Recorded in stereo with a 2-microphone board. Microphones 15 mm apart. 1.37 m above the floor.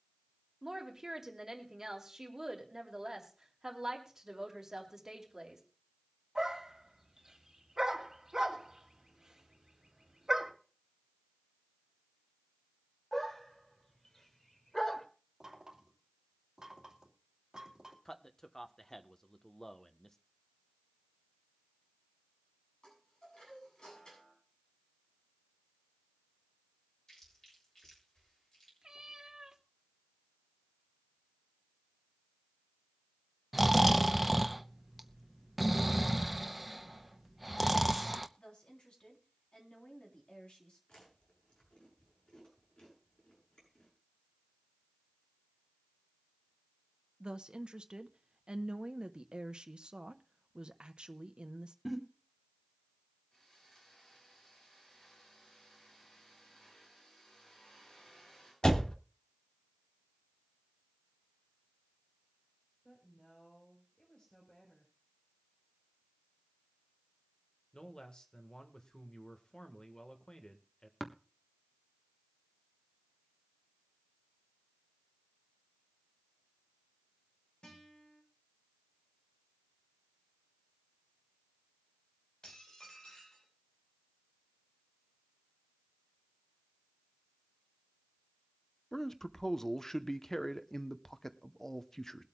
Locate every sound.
0.6 s a woman speaking: 30° right (ahead or behind), 2.5 m
6.3 s a dog barking: 20° right (ahead or behind), 3.5 m
13.1 s a dog barking: 30° left (ahead or behind), 1.5 m
15.4 s knocking: 40° right (ahead or behind), 2.5 m
18.1 s a man speaking: 30° left (ahead or behind), 1.0 m
22.8 s a chime: 65° left (ahead or behind), 8 m
27.1 s chewing: 45° left (ahead or behind), 6.5 m
28.8 s a cat meowing: 35° right (ahead or behind), 1.6 m
33.5 s snoring: centre (ahead or behind), 0.7 m
38.4 s a woman speaking: 75° left (ahead or behind), 3.5 m
40.9 s chewing: 80° left, 7.5 m
47.2 s a woman speaking: 75° right (ahead or behind), 0.8 m
51.9 s a giggle: centre (ahead or behind), 3 m
53.3 s sawing: 60° left (ahead or behind), 10 m
58.6 s a door slam: 55° left (ahead or behind), 1.4 m
62.8 s a woman speaking: 75° left (ahead or behind), 4.5 m
67.7 s a man speaking: 55° left (ahead or behind), 1.4 m
71.0 s tapping: 25° left (ahead or behind), 1.3 m
77.6 s a guitar: 85° left, 6 m
82.4 s dishes clattering: 75° left (ahead or behind), 4 m
88.9 s a man speaking: 25° left (ahead or behind), 0.8 m